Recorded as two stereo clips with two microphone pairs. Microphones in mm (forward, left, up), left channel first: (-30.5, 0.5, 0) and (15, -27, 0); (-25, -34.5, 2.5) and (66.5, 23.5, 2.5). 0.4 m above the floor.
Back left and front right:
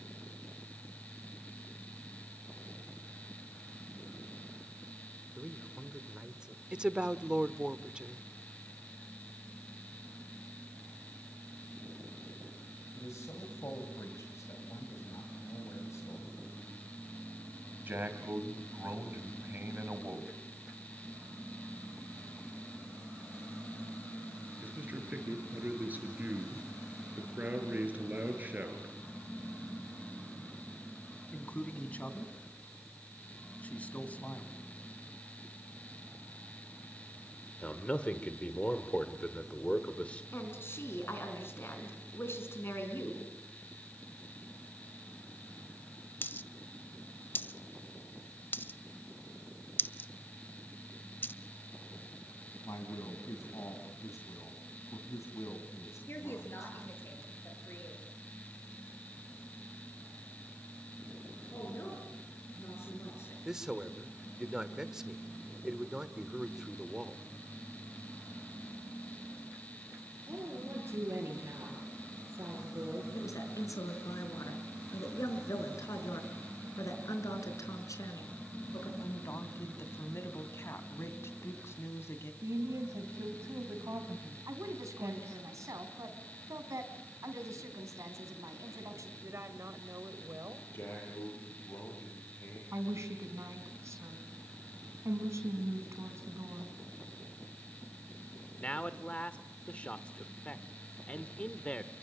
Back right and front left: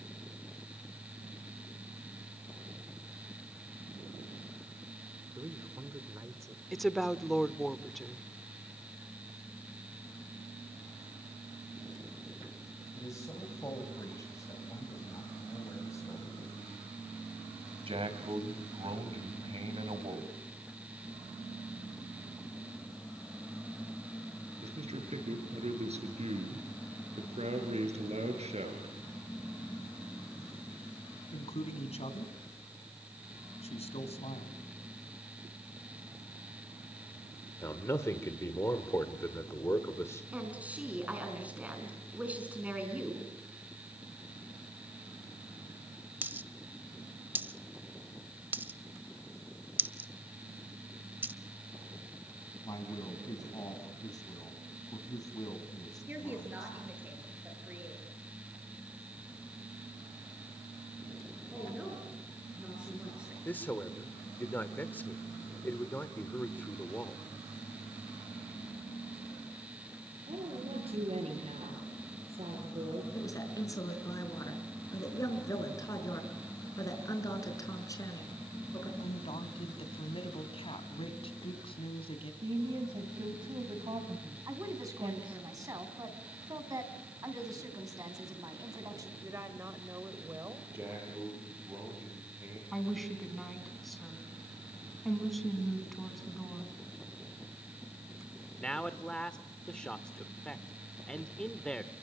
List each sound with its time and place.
5.3 s a man speaking: 25° left, 1.5 m
6.7 s a woman speaking: 60° right, 0.8 m
12.9 s a man speaking: 155° left, 3 m
17.9 s a man speaking: 20° left, 3 m
24.6 s a man speaking: 30° left, 5.5 m
31.3 s a man speaking: 150° right, 3 m
37.6 s a man speaking: 175° right, 1.4 m
40.3 s a woman speaking: 110° left, 4.5 m
46.2 s a dropped coin: 100° left, 0.6 m
52.6 s a man speaking: 160° left, 3 m
56.1 s a woman speaking: 105° left, 6.5 m
61.5 s a woman speaking: 110° left, 6 m
63.5 s a man speaking: 95° right, 1.3 m
70.3 s a woman speaking: 15° left, 8.5 m
73.1 s a woman speaking: 155° left, 4.5 m
79.0 s a woman speaking: 175° right, 2.5 m
82.4 s a woman speaking: 5° right, 3 m
84.5 s a woman speaking: 20° right, 3.5 m
89.2 s a woman speaking: 25° right, 2 m
90.7 s a man speaking: 100° left, 10 m
92.7 s a woman speaking: 60° right, 4.5 m
98.6 s a man speaking: 140° left, 0.8 m